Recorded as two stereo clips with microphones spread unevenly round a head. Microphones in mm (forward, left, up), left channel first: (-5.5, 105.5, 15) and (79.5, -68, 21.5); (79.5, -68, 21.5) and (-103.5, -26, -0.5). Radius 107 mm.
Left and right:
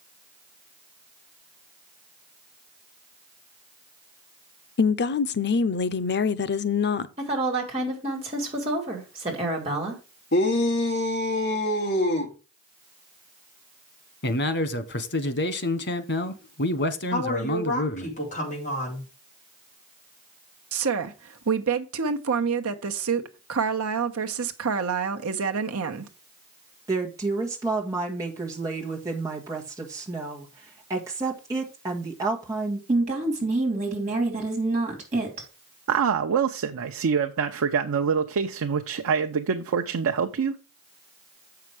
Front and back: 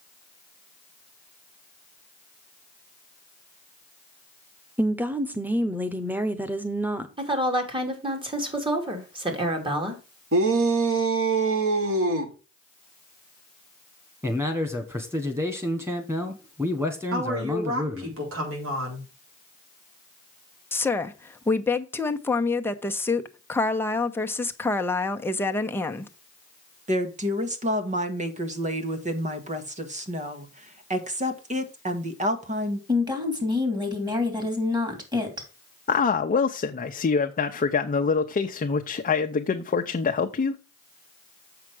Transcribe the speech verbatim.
In God's name, Lady Mary, that is not... I thought all that kind of nonsense was over, said Arabella. Ooh! In matters of prestigitation, Champ Nell, we Westerns are, are among the rock people coming on. Sir, we beg to inform you that the suit Carlisle versus Carlisle is at an end. Their dearest love my makers laid within my breast of snow. Except it and the Alpine... In God's name, Lady Mary, that is not it. Ah, Wilson, I see you have not forgotten the little case in which I had the good fortune to help you.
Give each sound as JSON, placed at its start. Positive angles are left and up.
{"t": 4.8, "sound": "a woman speaking", "azimuth_deg": 90, "distance_m": 0.6}
{"t": 7.2, "sound": "a woman speaking", "azimuth_deg": -130, "distance_m": 2.5}
{"t": 10.3, "sound": "a shout", "azimuth_deg": 160, "distance_m": 1.5}
{"t": 14.2, "sound": "a man speaking", "azimuth_deg": 90, "distance_m": 1.2}
{"t": 17.1, "sound": "a woman speaking", "azimuth_deg": 175, "distance_m": 4.0}
{"t": 20.7, "sound": "a woman speaking", "azimuth_deg": -90, "distance_m": 1.0}
{"t": 26.9, "sound": "a woman speaking", "azimuth_deg": -140, "distance_m": 1.6}
{"t": 32.9, "sound": "a woman speaking", "azimuth_deg": -125, "distance_m": 3.0}
{"t": 35.9, "sound": "a man speaking", "azimuth_deg": -60, "distance_m": 0.8}